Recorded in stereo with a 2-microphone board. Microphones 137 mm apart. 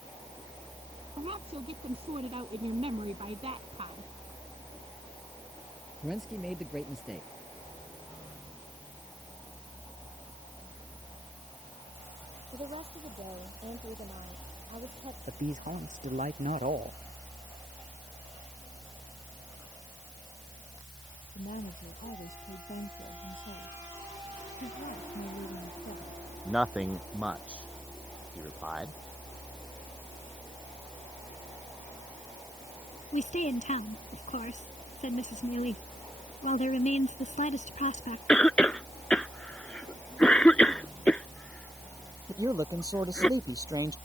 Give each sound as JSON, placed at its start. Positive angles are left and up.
{"t": 1.2, "sound": "a woman speaking", "side_deg": -45}
{"t": 6.0, "sound": "a man speaking", "side_deg": 0}
{"t": 12.5, "sound": "a woman speaking", "side_deg": -45}
{"t": 15.3, "sound": "a man speaking", "side_deg": -65}
{"t": 21.4, "sound": "a woman speaking", "side_deg": 80}
{"t": 26.4, "sound": "a man speaking", "side_deg": -10}
{"t": 33.1, "sound": "a woman speaking", "side_deg": 65}
{"t": 38.3, "sound": "a cough", "side_deg": 10}
{"t": 42.3, "sound": "a man speaking", "side_deg": -25}